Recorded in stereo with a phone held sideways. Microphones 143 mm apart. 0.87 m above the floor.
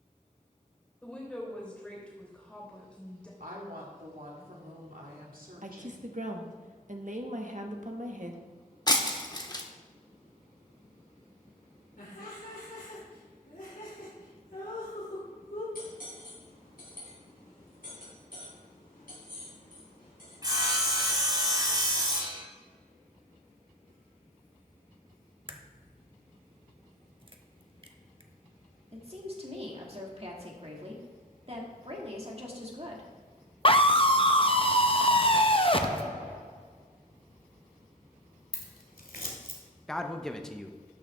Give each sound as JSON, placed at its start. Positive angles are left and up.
{"t": 1.0, "sound": "a woman speaking", "side_deg": 10, "distance_m": 3.5}
{"t": 3.4, "sound": "a woman speaking", "side_deg": -75, "distance_m": 2.0}
{"t": 5.6, "sound": "a woman speaking", "side_deg": -60, "distance_m": 1.1}
{"t": 8.9, "sound": "breaking glass", "side_deg": 30, "distance_m": 0.9}
{"t": 12.0, "sound": "laughter", "side_deg": 75, "distance_m": 2.5}
{"t": 15.8, "sound": "cutlery clinking", "side_deg": 90, "distance_m": 4.0}
{"t": 20.4, "sound": "sawing", "side_deg": -25, "distance_m": 1.4}
{"t": 25.5, "sound": "a crack", "side_deg": -35, "distance_m": 0.7}
{"t": 28.9, "sound": "a woman speaking", "side_deg": -45, "distance_m": 1.7}
{"t": 33.6, "sound": "a scream", "side_deg": 40, "distance_m": 0.8}
{"t": 38.5, "sound": "scissors", "side_deg": 80, "distance_m": 1.6}
{"t": 39.9, "sound": "a man speaking", "side_deg": 5, "distance_m": 0.7}